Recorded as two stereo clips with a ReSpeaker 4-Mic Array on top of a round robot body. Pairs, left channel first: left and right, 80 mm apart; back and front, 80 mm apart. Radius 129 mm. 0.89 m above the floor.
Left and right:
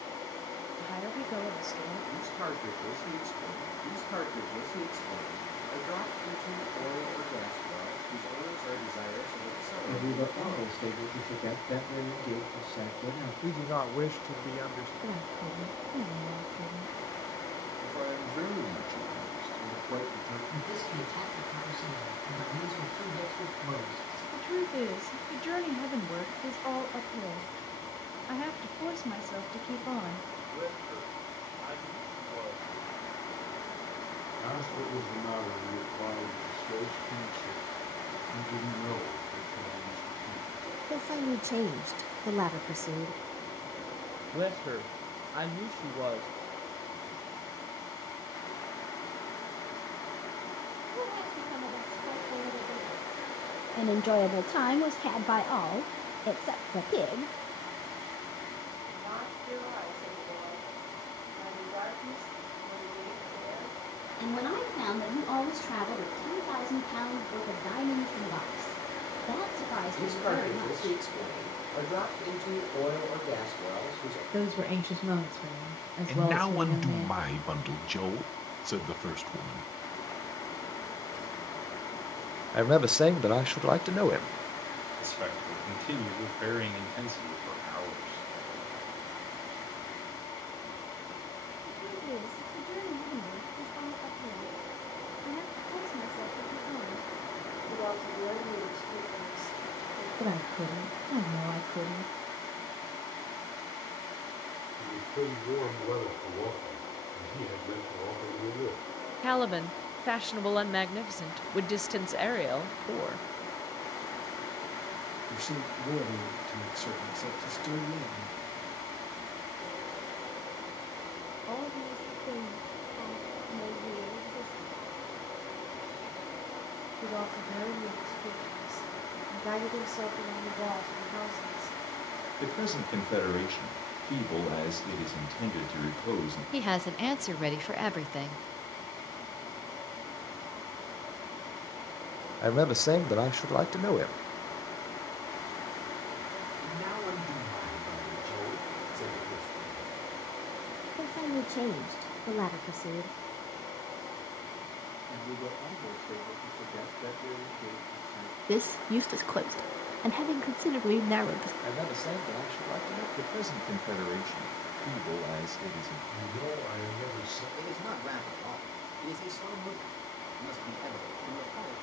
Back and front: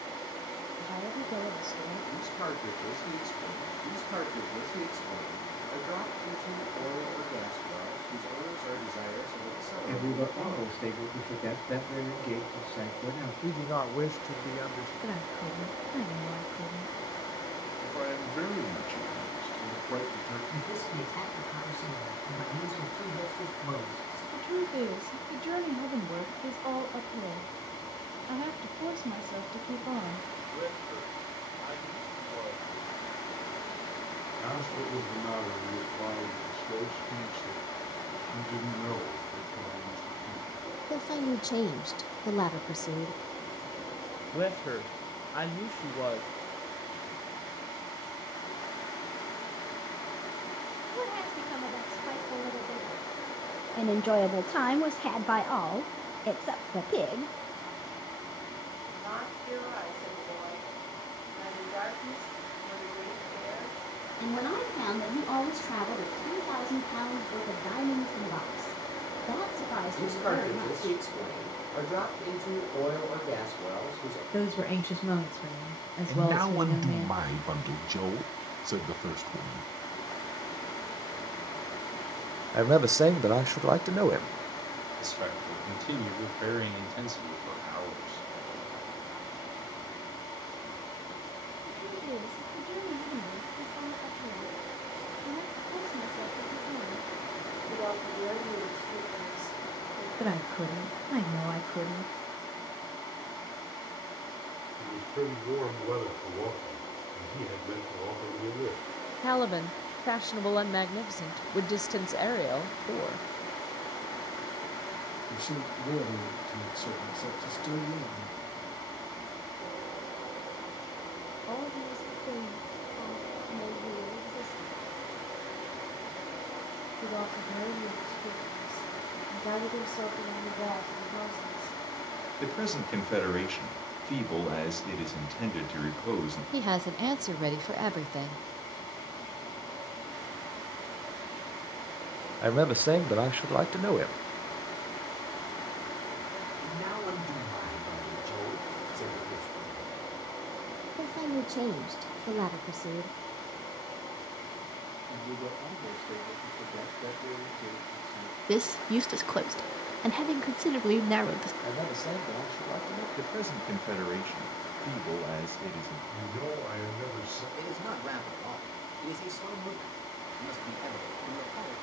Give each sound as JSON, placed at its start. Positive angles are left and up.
{"t": 0.8, "sound": "a woman speaking", "azimuth_deg": 20, "distance_m": 1.8}
{"t": 2.1, "sound": "a man speaking", "azimuth_deg": -145, "distance_m": 2.0}
{"t": 3.8, "sound": "a man speaking", "azimuth_deg": 40, "distance_m": 2.0}
{"t": 9.9, "sound": "a man speaking", "azimuth_deg": 110, "distance_m": 2.5}
{"t": 13.4, "sound": "a man speaking", "azimuth_deg": 140, "distance_m": 1.0}
{"t": 15.0, "sound": "a woman speaking", "azimuth_deg": -105, "distance_m": 0.9}
{"t": 17.8, "sound": "a man speaking", "azimuth_deg": -105, "distance_m": 2.0}
{"t": 20.5, "sound": "a man speaking", "azimuth_deg": -120, "distance_m": 5.5}
{"t": 24.3, "sound": "a woman speaking", "azimuth_deg": 5, "distance_m": 1.5}
{"t": 30.5, "sound": "a man speaking", "azimuth_deg": -40, "distance_m": 3.0}
{"t": 34.4, "sound": "a man speaking", "azimuth_deg": 105, "distance_m": 3.5}
{"t": 40.9, "sound": "a woman speaking", "azimuth_deg": -145, "distance_m": 0.5}
{"t": 44.3, "sound": "a man speaking", "azimuth_deg": -125, "distance_m": 0.9}
{"t": 50.9, "sound": "a woman speaking", "azimuth_deg": -75, "distance_m": 1.3}
{"t": 53.8, "sound": "a woman speaking", "azimuth_deg": 105, "distance_m": 0.6}
{"t": 58.9, "sound": "a woman speaking", "azimuth_deg": -70, "distance_m": 4.0}
{"t": 64.2, "sound": "a woman speaking", "azimuth_deg": 130, "distance_m": 2.0}
{"t": 70.0, "sound": "a man speaking", "azimuth_deg": 130, "distance_m": 4.5}
{"t": 74.3, "sound": "a woman speaking", "azimuth_deg": -135, "distance_m": 1.1}
{"t": 76.1, "sound": "a man speaking", "azimuth_deg": 0, "distance_m": 0.9}
{"t": 82.5, "sound": "a man speaking", "azimuth_deg": -15, "distance_m": 0.8}
{"t": 85.0, "sound": "a man speaking", "azimuth_deg": -30, "distance_m": 2.5}
{"t": 91.7, "sound": "a woman speaking", "azimuth_deg": 30, "distance_m": 1.2}
{"t": 97.7, "sound": "a woman speaking", "azimuth_deg": 60, "distance_m": 4.0}
{"t": 100.2, "sound": "a woman speaking", "azimuth_deg": -70, "distance_m": 1.2}
{"t": 104.8, "sound": "a man speaking", "azimuth_deg": 60, "distance_m": 4.0}
{"t": 109.2, "sound": "a woman speaking", "azimuth_deg": 175, "distance_m": 0.5}
{"t": 115.3, "sound": "a man speaking", "azimuth_deg": 175, "distance_m": 2.0}
{"t": 121.5, "sound": "a woman speaking", "azimuth_deg": 155, "distance_m": 0.9}
{"t": 127.0, "sound": "a woman speaking", "azimuth_deg": -175, "distance_m": 2.5}
{"t": 132.4, "sound": "a man speaking", "azimuth_deg": 95, "distance_m": 2.0}
{"t": 136.5, "sound": "a woman speaking", "azimuth_deg": -5, "distance_m": 0.7}
{"t": 142.4, "sound": "a man speaking", "azimuth_deg": 65, "distance_m": 0.7}
{"t": 146.6, "sound": "a man speaking", "azimuth_deg": -45, "distance_m": 3.0}
{"t": 151.0, "sound": "a woman speaking", "azimuth_deg": 30, "distance_m": 0.7}
{"t": 155.1, "sound": "a man speaking", "azimuth_deg": 35, "distance_m": 2.5}
{"t": 158.5, "sound": "a woman speaking", "azimuth_deg": -65, "distance_m": 0.7}
{"t": 161.6, "sound": "a man speaking", "azimuth_deg": 165, "distance_m": 1.4}
{"t": 163.2, "sound": "a man speaking", "azimuth_deg": -55, "distance_m": 1.3}
{"t": 166.1, "sound": "a man speaking", "azimuth_deg": 65, "distance_m": 5.0}
{"t": 167.6, "sound": "a man speaking", "azimuth_deg": -45, "distance_m": 2.0}